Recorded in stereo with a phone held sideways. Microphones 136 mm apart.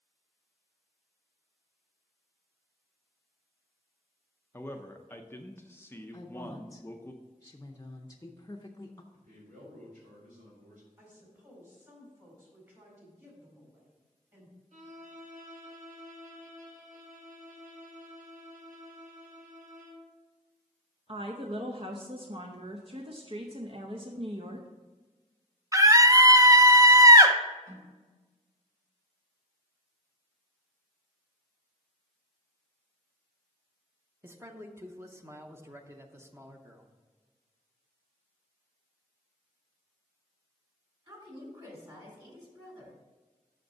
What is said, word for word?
However, I didn't see I one want, local... She went on, to be perfectly honest. The railroad charges on horses. I suppose some folks would try to give them away. And... I, the little houseless wanderer, through the streets and alleys of New York. His friendly, toothless smile was directed at the smaller girl. How can you criticize Edie's brother?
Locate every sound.
4.5 s a man speaking: 15° left (ahead or behind), 0.6 m
6.1 s a woman speaking: 25° left (ahead or behind), 0.6 m
9.1 s a man speaking: 70° right (ahead or behind), 3.5 m
11.0 s a woman speaking: 15° right (ahead or behind), 4 m
14.7 s a violin: 65° right (ahead or behind), 1.1 m
21.1 s a woman speaking: 45° right (ahead or behind), 0.7 m
25.7 s a scream: 25° right (ahead or behind), 0.6 m
27.7 s a snare drum: 80° right, 3.5 m
34.2 s a man speaking: 20° right (ahead or behind), 0.7 m
41.1 s a woman speaking: 30° right (ahead or behind), 2.5 m